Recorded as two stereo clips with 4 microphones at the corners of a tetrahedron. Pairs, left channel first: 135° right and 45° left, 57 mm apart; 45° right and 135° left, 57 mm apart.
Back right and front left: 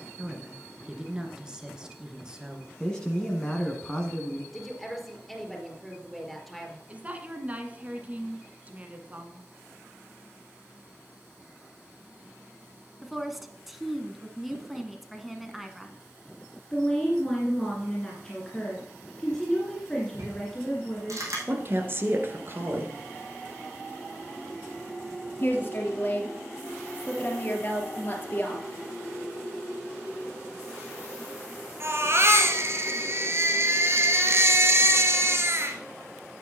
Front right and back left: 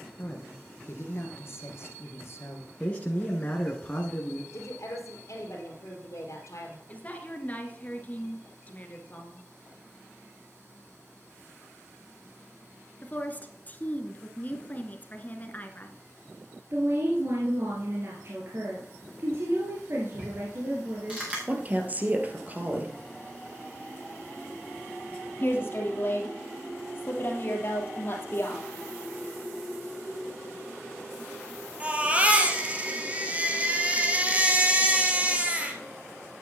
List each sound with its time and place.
0.2 s a woman speaking: 30° right, 2 m
2.8 s a man speaking: 70° right, 1.4 m
4.5 s a woman speaking: 50° right, 3 m
6.9 s a woman speaking: straight ahead, 1.7 m
13.0 s a woman speaking: 40° right, 1.3 m
16.7 s a woman speaking: 150° left, 2 m
20.1 s ticking: 70° left, 4.5 m
21.5 s a woman speaking: 85° left, 1.9 m
25.4 s a woman speaking: 85° right, 2.5 m
31.8 s a baby crying: 75° left, 1.6 m